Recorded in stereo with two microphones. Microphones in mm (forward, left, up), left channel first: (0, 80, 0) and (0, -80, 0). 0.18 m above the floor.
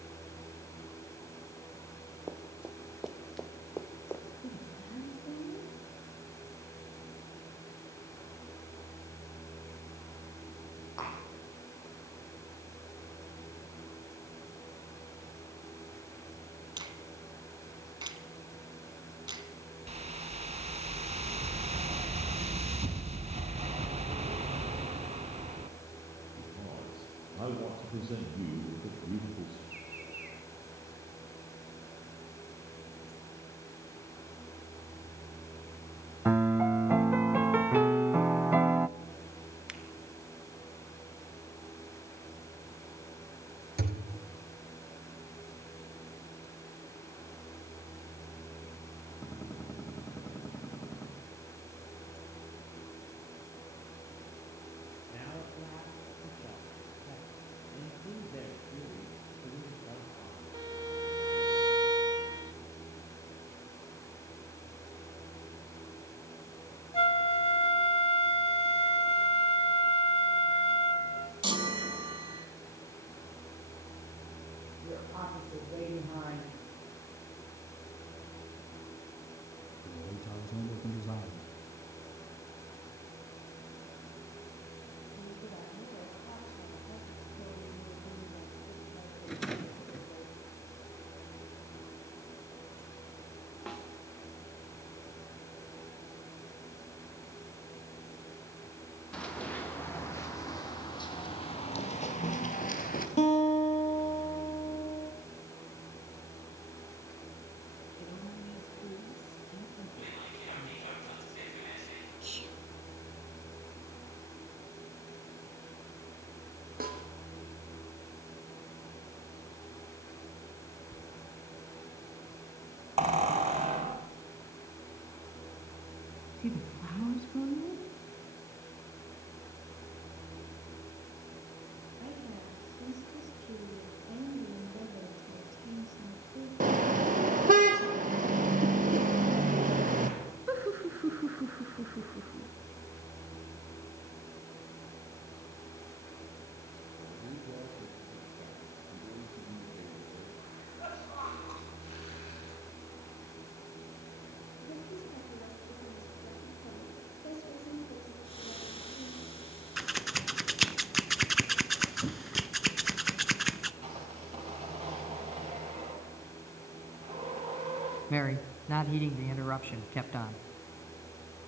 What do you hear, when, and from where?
2.3 s running footsteps: 15° right (ahead or behind), 2 m; by 4.2 s 15° left (ahead or behind), 2 m
4.4 s a woman speaking: 35° left (ahead or behind), 4.5 m
11.0 s tapping: 20° left (ahead or behind), 8.5 m
16.8 s a finger snap: 25° right (ahead or behind), 1.5 m
19.9 s a whoosh: 40° right (ahead or behind), 2 m
26.4 s a man speaking: 30° right (ahead or behind), 3.5 m
29.7 s a bird: 80° right, 1.9 m
36.2 s a piano: 10° right (ahead or behind), 0.7 m
39.7 s a finger snap: 5° right (ahead or behind), 2 m
43.8 s a thud: 75° right (ahead or behind), 2.5 m
49.2 s a gunshot: 10° left (ahead or behind), 4 m
55.1 s a man speaking: 10° left (ahead or behind), 3 m
60.5 s a violin: 25° right (ahead or behind), 0.9 m
66.9 s a flute: 35° left (ahead or behind), 1.2 m
71.4 s a chime: 30° right (ahead or behind), 1.8 m
74.8 s a woman speaking: 25° right (ahead or behind), 7 m
79.8 s a man speaking: 25° left (ahead or behind), 2 m
85.2 s a woman speaking: 45° left (ahead or behind), 7 m
89.3 s a rattle: centre (ahead or behind), 1.7 m
93.7 s a snare drum: 5° left (ahead or behind), 4 m
99.1 s running footsteps: 5° left (ahead or behind), 5.5 m; by 103.1 s 60° left (ahead or behind), 4.5 m
103.2 s a guitar: 45° left (ahead or behind), 2.0 m
108.0 s a man speaking: 45° left (ahead or behind), 2 m
109.9 s whispering: 45° left (ahead or behind), 8 m
112.2 s whispering: 45° right (ahead or behind), 2.5 m
116.8 s a snare drum: 65° right (ahead or behind), 4 m
120.9 s a squeak: 45° right (ahead or behind), 4 m
126.4 s a woman speaking: 10° left (ahead or behind), 1.7 m
132.0 s a woman speaking: 45° right (ahead or behind), 4.5 m
136.6 s a car horn: 55° right (ahead or behind), 3 m
140.5 s laughter: 10° right (ahead or behind), 1.8 m
147.0 s a man speaking: 40° right (ahead or behind), 3 m
150.4 s a cough: 40° left (ahead or behind), 9.5 m
154.6 s a woman speaking: 80° left, 7 m
158.2 s frying: 35° left (ahead or behind), 3 m
159.8 s scissors: centre (ahead or behind), 0.7 m
163.8 s sawing: 40° right (ahead or behind), 8 m
168.1 s a man speaking: 10° left (ahead or behind), 1.3 m